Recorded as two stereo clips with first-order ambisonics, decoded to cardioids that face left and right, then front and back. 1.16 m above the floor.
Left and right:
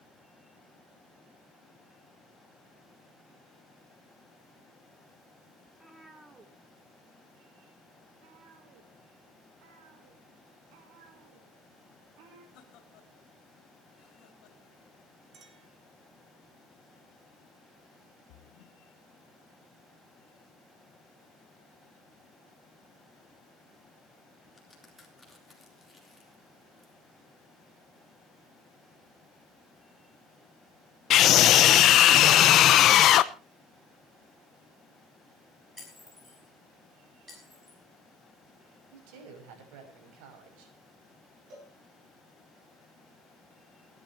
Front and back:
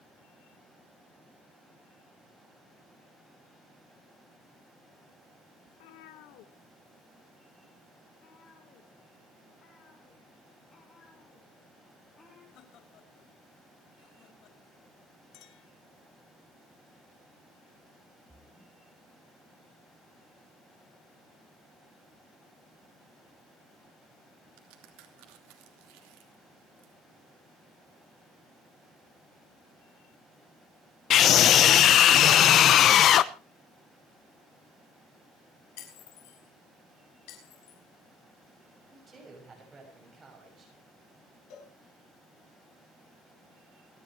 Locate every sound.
5.7 s a cat meowing: 5° left, 1.7 m; by 12.4 s 75° right, 6 m
12.5 s laughter: 50° left, 5.5 m
15.3 s a clink: 25° right, 2.5 m
18.3 s a splash: 95° left, 1.1 m
24.6 s a crack: 175° left, 2.5 m
31.1 s a scream: 50° left, 0.9 m
35.8 s breaking glass: straight ahead, 6 m
38.9 s a woman speaking: 105° right, 6.5 m
41.5 s a cowbell: 35° right, 5 m